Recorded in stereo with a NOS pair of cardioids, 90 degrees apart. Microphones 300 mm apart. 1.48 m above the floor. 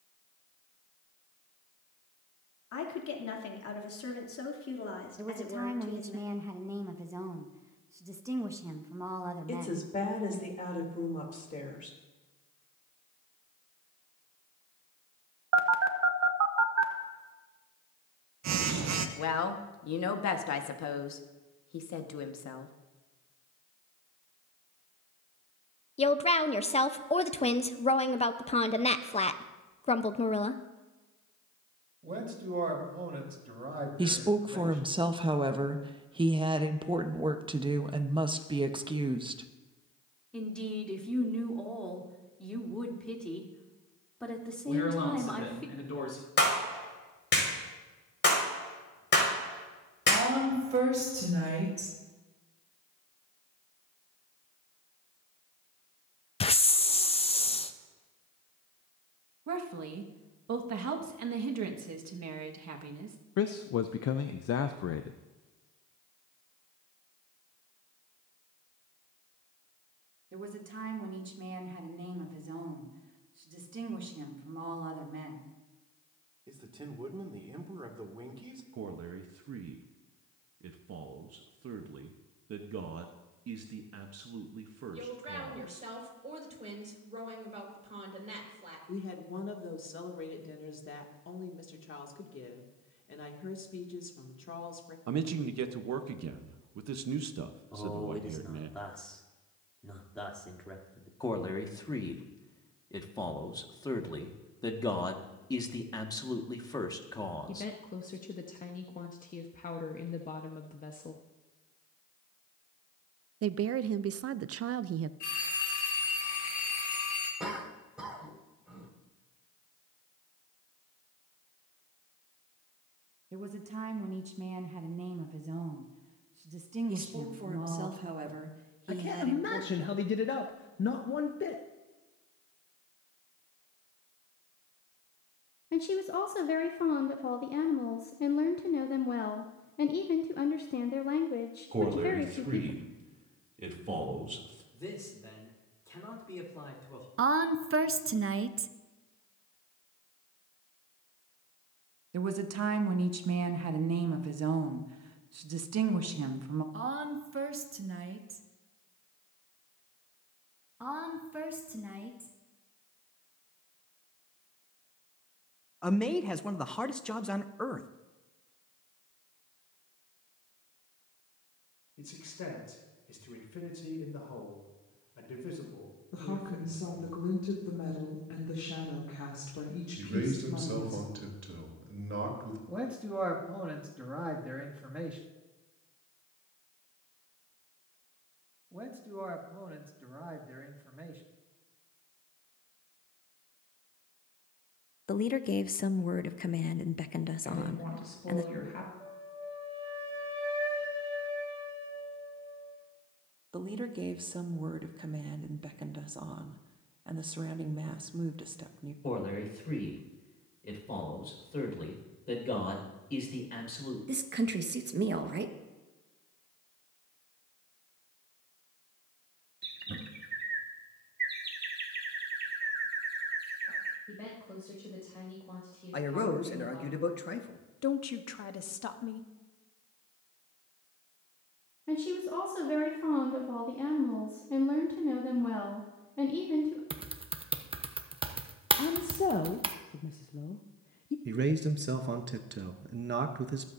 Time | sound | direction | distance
2.7 | a woman speaking | 70° left | 3 m
5.2 | a woman speaking | 10° right | 1.4 m
9.5 | a woman speaking | 25° left | 3 m
15.5 | a phone buzzing | 65° right | 0.9 m
19.2 | a woman speaking | 65° left | 1.5 m
26.0 | a woman speaking | 20° left | 0.8 m
32.0 | a man speaking | 30° right | 4 m
34.0 | a woman speaking | 15° right | 1.0 m
40.3 | a woman speaking | 5° left | 3 m
44.7 | a man speaking | 50° left | 4.5 m
46.4 | a clap | 40° left | 5 m
50.1 | a woman speaking | 25° right | 5 m
56.4 | a hiss | 20° left | 0.6 m
59.5 | a woman speaking | 60° right | 1.6 m
63.4 | a man speaking | 55° left | 0.6 m
70.3 | a woman speaking | 40° right | 2.5 m
76.5 | a man speaking | 15° right | 2 m
78.7 | a man speaking | 55° right | 1.0 m
84.9 | a woman speaking | 25° right | 5 m
88.9 | a woman speaking | 45° left | 2.5 m
95.1 | a man speaking | 65° right | 1.0 m
97.7 | a man speaking | 5° left | 3 m
101.2 | a man speaking | 15° left | 1.7 m
107.5 | a woman speaking | 30° left | 1.1 m
113.4 | a woman speaking | 50° right | 0.5 m
115.2 | a phone ringing | 65° left | 3 m
117.4 | a cough | straight ahead | 5.5 m
123.3 | a woman speaking | 25° right | 1.2 m
126.9 | a woman speaking | 30° right | 1.8 m
128.9 | a man speaking | 40° left | 0.8 m
135.7 | a woman speaking | 35° left | 0.7 m
141.7 | a man speaking | 25° right | 3 m
144.7 | a man speaking | 10° left | 3 m
147.2 | a woman speaking | 45° right | 0.7 m
152.1 | a woman speaking | 55° right | 1.2 m
156.7 | a woman speaking | 45° right | 1.6 m
160.8 | a woman speaking | 5° right | 1.8 m
165.8 | a man speaking | 5° left | 0.7 m
172.0 | a man speaking | 65° left | 5 m
176.1 | a woman speaking | 70° left | 2.5 m
180.0 | a man speaking | 40° right | 3 m
182.7 | a man speaking | 5° right | 2 m
188.7 | a man speaking | 5° right | 2 m
195.1 | a woman speaking | 30° left | 0.7 m
197.4 | a woman speaking | 35° left | 7 m
199.0 | a flute | 15° right | 6 m
203.5 | a woman speaking | 15° right | 1.2 m
209.0 | a man speaking | 30° left | 5 m
214.1 | a woman speaking | 35° right | 1.4 m
219.6 | a bird | 30° right | 1.7 m
224.1 | a woman speaking | 10° left | 5.5 m
225.9 | a man speaking | 35° left | 1.5 m
227.8 | a woman speaking | 60° left | 1.1 m
231.9 | a woman speaking | 10° left | 2.5 m
236.9 | typing on a keyboard | 20° right | 0.9 m
238.8 | a woman speaking | 30° left | 0.8 m
241.2 | a man speaking | 35° right | 0.9 m